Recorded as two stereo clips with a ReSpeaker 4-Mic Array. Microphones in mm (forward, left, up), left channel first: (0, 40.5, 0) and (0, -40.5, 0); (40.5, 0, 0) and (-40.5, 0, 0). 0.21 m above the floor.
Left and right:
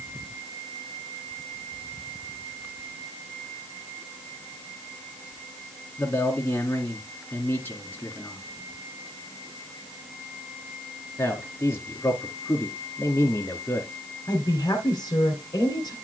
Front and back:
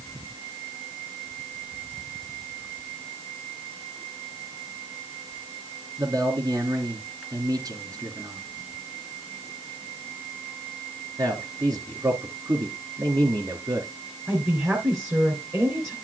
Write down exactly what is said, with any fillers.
The bell began ringing, and Mitya was driven off. Now, these bureaucratic Kubi, they mean me no good. I'd be happy, sir, at any time.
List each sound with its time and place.
6.0 s a man speaking: 150° left, 3 m
11.2 s a man speaking: 150° left, 2.5 m
14.3 s a woman speaking: 125° left, 2.5 m